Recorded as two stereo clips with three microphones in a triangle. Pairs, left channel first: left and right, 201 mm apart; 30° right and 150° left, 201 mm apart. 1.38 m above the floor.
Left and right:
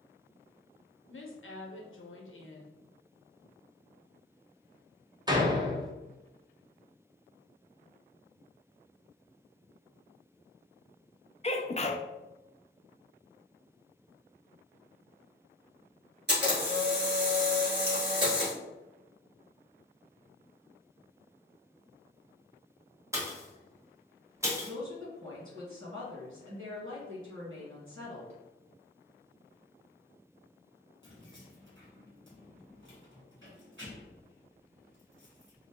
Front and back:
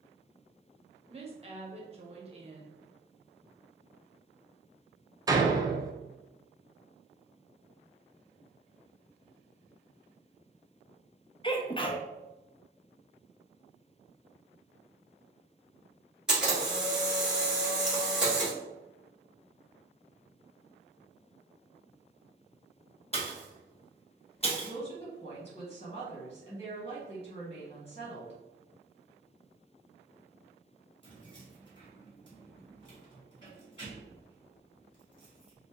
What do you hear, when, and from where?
1.1 s a woman speaking: 90° left, 0.9 m
5.3 s a door slam: 145° right, 0.5 m
11.4 s a sneeze: 30° left, 0.5 m
16.3 s a camera shutter: 125° right, 1.9 m
23.1 s a pop: 30° right, 0.8 m
24.6 s a woman speaking: 90° right, 1.5 m
31.0 s keys jangling: 95° right, 1.7 m